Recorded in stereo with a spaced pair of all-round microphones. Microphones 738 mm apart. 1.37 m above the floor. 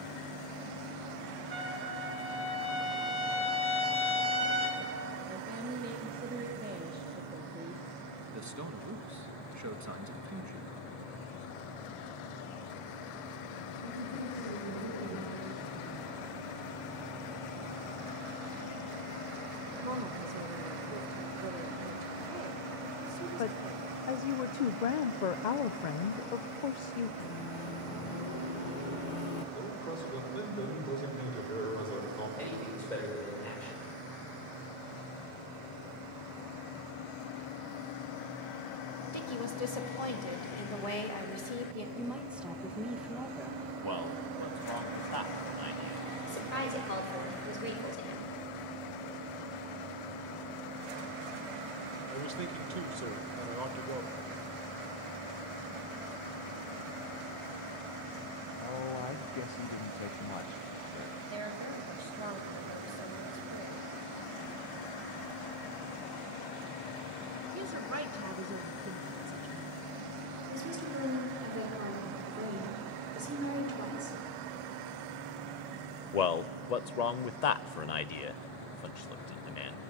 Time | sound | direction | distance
1.5 | a trumpet | 50° right (ahead or behind) | 3.5 m
5.3 | a woman speaking | 10° right (ahead or behind) | 2 m
8.3 | a man speaking | 25° right (ahead or behind) | 1.3 m
13.8 | a woman speaking | 75° left (ahead or behind) | 7.5 m
19.8 | a woman speaking | 65° right (ahead or behind) | 2.0 m
23.4 | a woman speaking | 75° left (ahead or behind) | 0.7 m
27.2 | a microwave | 90° left | 1.2 m
29.6 | a man speaking | 75° right (ahead or behind) | 6 m
32.4 | a man speaking | 80° left | 7 m
39.1 | a woman speaking | 50° left (ahead or behind) | 2 m
42.0 | a woman speaking | centre (ahead or behind) | 1.2 m
43.8 | a man speaking | 30° right (ahead or behind) | 2.0 m
46.2 | a woman speaking | 60° left (ahead or behind) | 3.5 m
52.1 | a man speaking | 65° right (ahead or behind) | 1.9 m
58.6 | a man speaking | 45° left (ahead or behind) | 0.7 m
61.3 | a woman speaking | 35° right (ahead or behind) | 1.8 m
67.5 | a woman speaking | 20° right (ahead or behind) | 1.6 m
70.5 | a woman speaking | 20° right (ahead or behind) | 4 m
76.1 | a man speaking | 65° left (ahead or behind) | 0.8 m